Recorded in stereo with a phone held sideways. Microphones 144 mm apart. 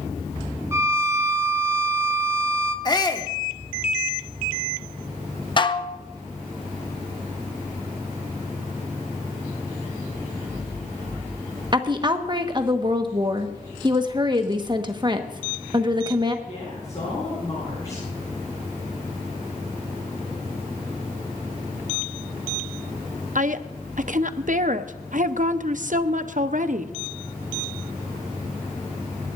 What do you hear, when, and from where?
0.7 s a violin: 20° right (ahead or behind), 0.9 m
2.9 s a shout: 30° left (ahead or behind), 1.4 m
5.6 s dishes clattering: 35° left (ahead or behind), 0.8 m
11.7 s a woman speaking: 30° right (ahead or behind), 1.3 m
16.4 s a woman speaking: 25° left (ahead or behind), 9.5 m
23.4 s a woman speaking: 65° right (ahead or behind), 0.8 m